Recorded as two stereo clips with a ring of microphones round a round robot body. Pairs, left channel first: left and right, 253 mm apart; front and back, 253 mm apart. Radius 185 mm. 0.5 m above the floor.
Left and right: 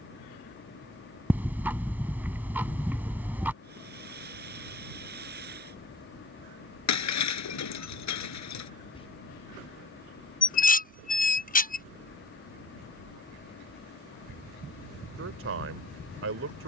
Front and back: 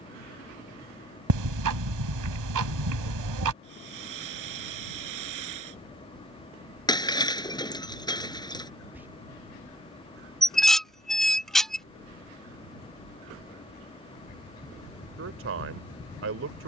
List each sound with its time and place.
1.3 s ticking: 175° right
3.6 s a hiss: 155° right
6.9 s breaking glass: 75° left
8.9 s whispering: 110° left
10.4 s dishes clattering: 85° left
15.2 s a man speaking: 135° right